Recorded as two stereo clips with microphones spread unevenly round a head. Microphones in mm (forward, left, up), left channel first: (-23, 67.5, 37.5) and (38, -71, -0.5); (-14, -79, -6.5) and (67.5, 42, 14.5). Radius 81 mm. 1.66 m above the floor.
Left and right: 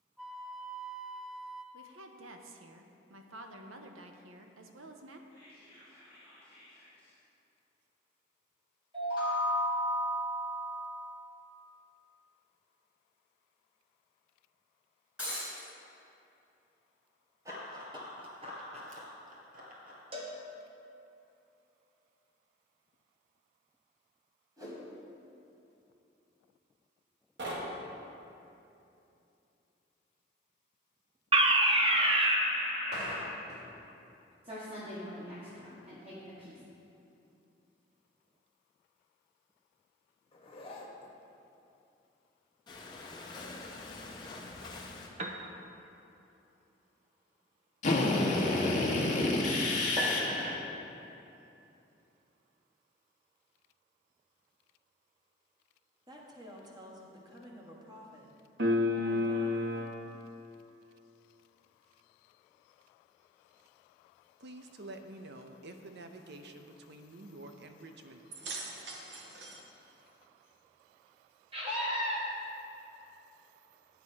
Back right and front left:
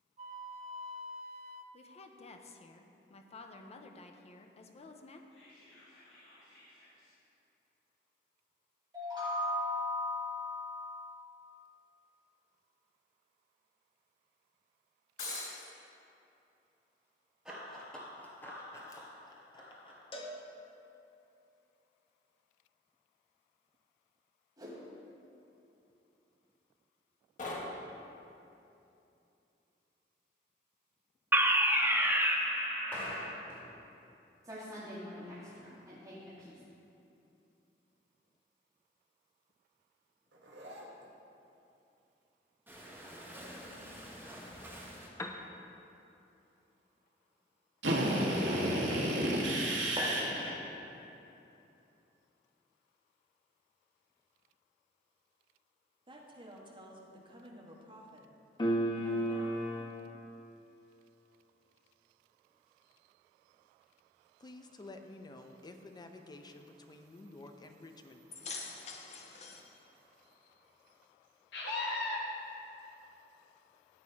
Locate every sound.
0.2 s a flute: 30° left, 0.6 m
1.7 s a woman speaking: 75° right, 0.8 m
5.3 s whispering: 145° right, 3 m
8.9 s a chime: 5° right, 3 m
15.2 s breaking glass: 155° right, 3.5 m
17.4 s running footsteps: 10° left, 1.7 m; by 20.0 s 80° right, 2 m
20.1 s a cowbell: 110° right, 1.1 m
24.6 s a whoosh: 10° left, 2 m
27.4 s knocking: 85° right, 1.7 m
31.3 s a fire alarm: 25° right, 0.9 m
32.9 s a door slam: 45° right, 3.5 m
34.4 s a woman speaking: 15° right, 1.7 m
40.3 s a zipper: 60° left, 1.2 m
42.7 s breathing: 115° left, 1.1 m
45.2 s a piano: 60° right, 0.7 m
47.8 s a drill: 70° left, 1.4 m
50.0 s a clink: 5° right, 3.5 m
56.1 s a woman speaking: straight ahead, 1.5 m
58.6 s a piano: 65° right, 1.6 m
64.4 s a woman speaking: 60° right, 0.7 m
68.3 s keys jangling: 85° right, 1.0 m
71.5 s a scream: 125° right, 1.8 m